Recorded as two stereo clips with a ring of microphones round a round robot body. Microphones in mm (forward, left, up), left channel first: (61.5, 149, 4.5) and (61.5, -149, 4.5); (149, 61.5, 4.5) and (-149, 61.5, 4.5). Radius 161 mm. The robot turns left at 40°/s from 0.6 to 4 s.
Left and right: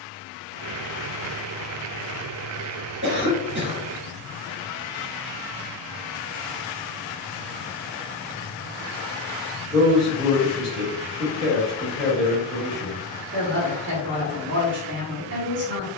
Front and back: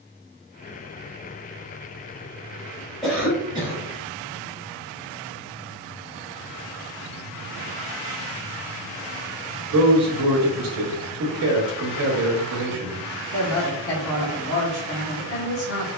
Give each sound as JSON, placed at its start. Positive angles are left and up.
{"t": 3.0, "sound": "a cough", "azimuth_deg": -90, "distance_m": 1.3}
{"t": 9.7, "sound": "a man speaking", "azimuth_deg": 180, "distance_m": 0.9}
{"t": 13.3, "sound": "a woman speaking", "azimuth_deg": -45, "distance_m": 1.4}